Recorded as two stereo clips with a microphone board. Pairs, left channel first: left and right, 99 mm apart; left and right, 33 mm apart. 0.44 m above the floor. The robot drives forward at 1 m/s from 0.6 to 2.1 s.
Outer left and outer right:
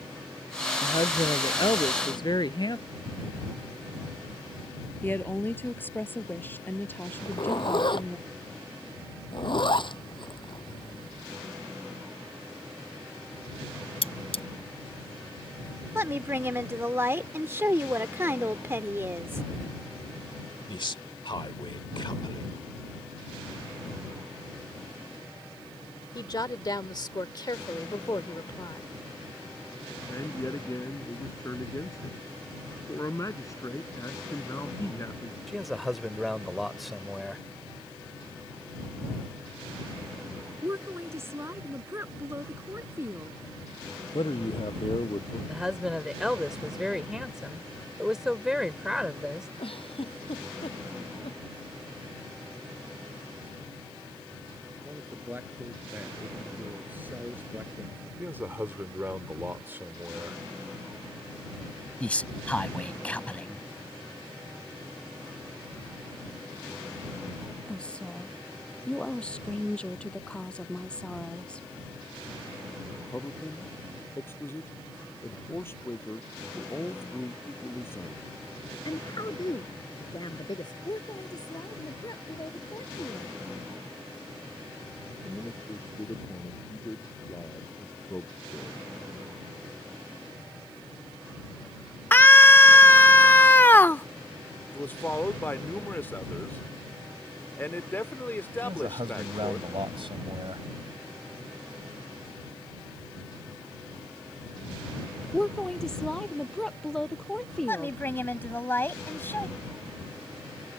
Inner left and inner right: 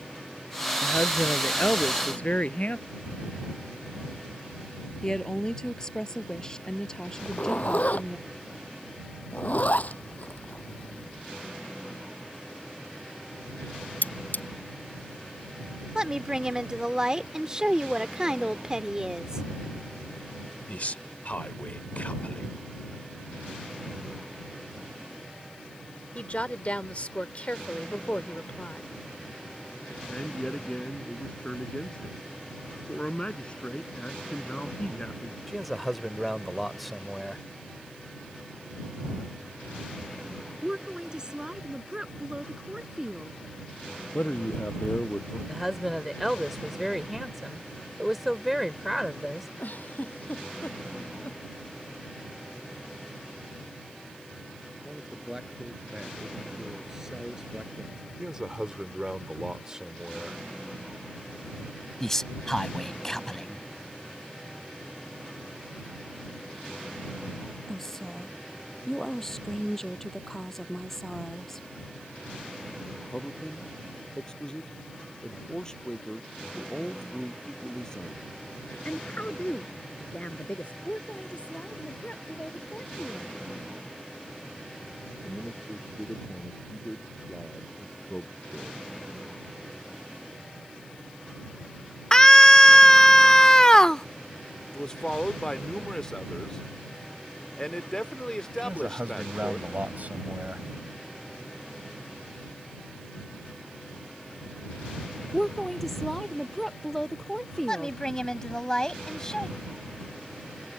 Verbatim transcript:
The husband of the eldest was very handsome. He had only to express a wish, and Natasha would jump off and let me bring him into the light and show you what a kind old pet he is. This highway coupling. He jotted down the score carefully before he replied. And yet again, it was turned against him. For a magistrate asked him how he happened. She has a husband round the lot somewhere. We're going to slide in the brook below the cornfield. What do you have there, Woodford? The husband of the eldest was very handsome, but was so very proud of this. One of the black-faced man was Silas Blackton. He has a husband round the lot somewhere. This highway coupling. Oh, sir, you are a stranger to the cause of my sorrows. Publican, exquisite, and horsebreaker were all three equally fine. And how do you? Damn the biggest. We're going to slide in the brook below the cornfield. The minister stood upon a heated slab and spoke to him. Was followed by numerous others, and it definitely established that husband round the lot somewhere. We're going to slide in the brook below the cornfield. Let me bring him into the light and show you.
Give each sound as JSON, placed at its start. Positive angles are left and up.
{"t": 0.8, "sound": "a woman speaking", "side_deg": 55}
{"t": 5.0, "sound": "a woman speaking", "side_deg": 20}
{"t": 7.2, "sound": "a zipper", "side_deg": 55}
{"t": 14.0, "sound": "cutlery clinking", "side_deg": 70}
{"t": 15.9, "sound": "a woman speaking", "side_deg": -25}
{"t": 20.7, "sound": "a man speaking", "side_deg": 50}
{"t": 26.1, "sound": "a woman speaking", "side_deg": 45}
{"t": 30.1, "sound": "a man speaking", "side_deg": 35}
{"t": 35.5, "sound": "a man speaking", "side_deg": 0}
{"t": 40.6, "sound": "a woman speaking", "side_deg": -25}
{"t": 44.1, "sound": "a man speaking", "side_deg": 60}
{"t": 45.5, "sound": "a woman speaking", "side_deg": -5}
{"t": 49.6, "sound": "a giggle", "side_deg": 65}
{"t": 54.9, "sound": "a man speaking", "side_deg": -20}
{"t": 58.2, "sound": "a man speaking", "side_deg": -20}
{"t": 62.0, "sound": "a man speaking", "side_deg": 15}
{"t": 67.7, "sound": "a woman speaking", "side_deg": 10}
{"t": 73.1, "sound": "a man speaking", "side_deg": 25}
{"t": 78.8, "sound": "a woman speaking", "side_deg": 45}
{"t": 80.8, "sound": "a woman speaking", "side_deg": 40}
{"t": 85.2, "sound": "a man speaking", "side_deg": 25}
{"t": 92.1, "sound": "a scream", "side_deg": 20}
{"t": 94.7, "sound": "a man speaking", "side_deg": 20}
{"t": 98.6, "sound": "a man speaking", "side_deg": -60}
{"t": 105.3, "sound": "a woman speaking", "side_deg": 5}
{"t": 107.7, "sound": "a woman speaking", "side_deg": 20}